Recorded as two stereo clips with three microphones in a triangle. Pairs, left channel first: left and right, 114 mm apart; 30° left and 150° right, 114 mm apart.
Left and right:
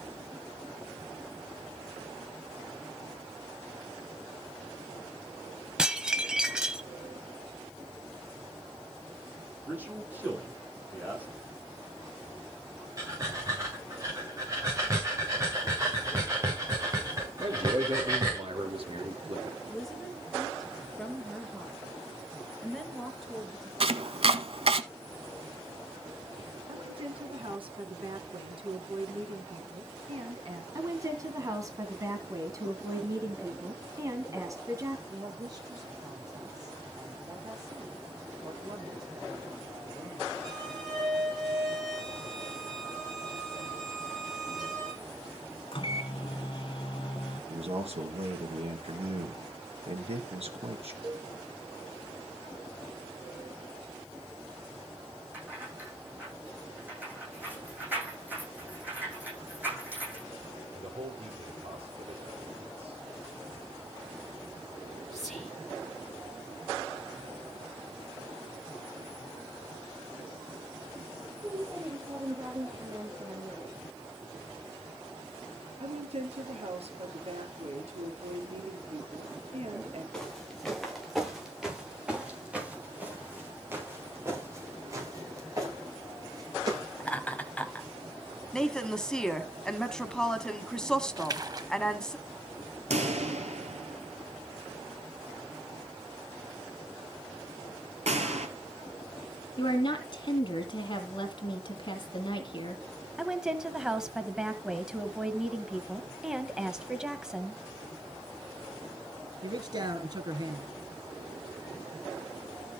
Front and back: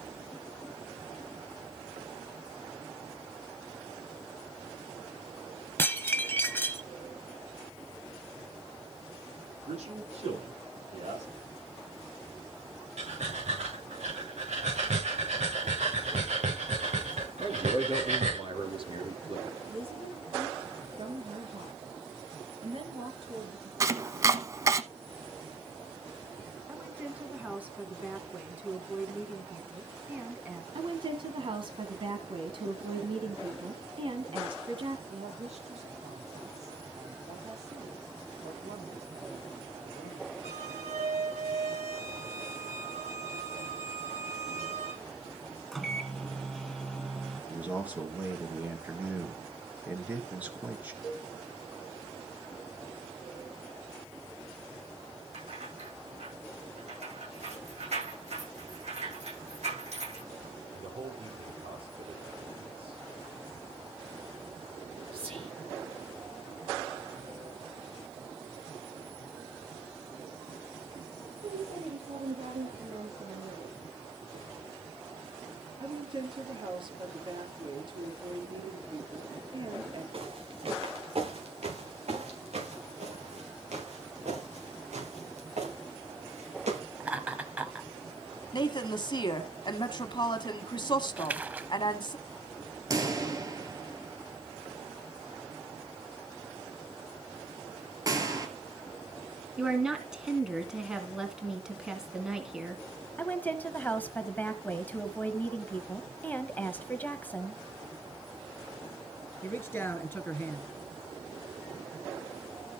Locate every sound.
5.8 s dishes clattering: 15° right, 1.0 m
9.7 s a man speaking: 165° right, 8.5 m
13.0 s breathing: 150° right, 5 m
17.4 s a man speaking: 120° right, 4.5 m
19.7 s a woman speaking: straight behind, 3 m
23.8 s chopping: 95° right, 0.9 m
26.7 s a woman speaking: 80° right, 2.5 m
30.8 s a woman speaking: 140° right, 1.8 m
35.1 s a woman speaking: 145° right, 6.5 m
40.4 s a violin: 145° right, 7.5 m
45.7 s a microwave: 115° left, 1.5 m
47.5 s a man speaking: 75° right, 2.5 m
51.0 s a cowbell: 65° right, 3 m
55.3 s keys jangling: 165° right, 7.5 m
60.7 s a man speaking: 120° right, 4.5 m
65.1 s whispering: straight behind, 6 m
71.4 s a woman speaking: 145° right, 5 m
75.8 s a woman speaking: 110° right, 3.5 m
80.1 s footsteps: 175° left, 5.5 m; by 86.8 s 145° right, 6.5 m
87.0 s laughter: 150° left, 1.4 m
88.5 s a woman speaking: 10° left, 1.4 m
91.2 s a splash: 85° right, 0.7 m
92.9 s a pop: 95° right, 2.0 m
99.6 s a woman speaking: 125° left, 1.9 m
103.2 s a woman speaking: 15° right, 1.3 m
109.4 s a man speaking: 45° right, 3 m